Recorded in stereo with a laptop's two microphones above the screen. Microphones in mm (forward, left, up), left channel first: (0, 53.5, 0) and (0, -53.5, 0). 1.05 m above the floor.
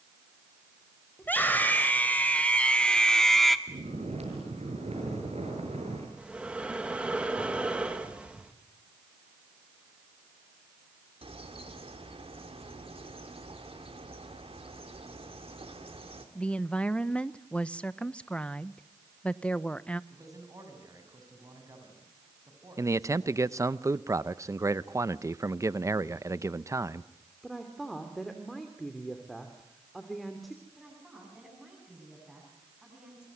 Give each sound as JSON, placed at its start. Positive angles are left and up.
{"t": 1.2, "sound": "a scream", "side_deg": 20, "distance_m": 5.5}
{"t": 3.7, "sound": "snoring", "side_deg": -85, "distance_m": 6.5}
{"t": 6.2, "sound": "breathing", "side_deg": -10, "distance_m": 1.7}
{"t": 11.2, "sound": "a bird", "side_deg": -60, "distance_m": 2.5}
{"t": 16.4, "sound": "a woman speaking", "side_deg": 10, "distance_m": 0.9}
{"t": 20.1, "sound": "a man speaking", "side_deg": -30, "distance_m": 7.0}
{"t": 22.8, "sound": "a man speaking", "side_deg": -30, "distance_m": 0.6}
{"t": 27.4, "sound": "a woman speaking", "side_deg": 0, "distance_m": 3.0}
{"t": 30.8, "sound": "a woman speaking", "side_deg": -5, "distance_m": 9.0}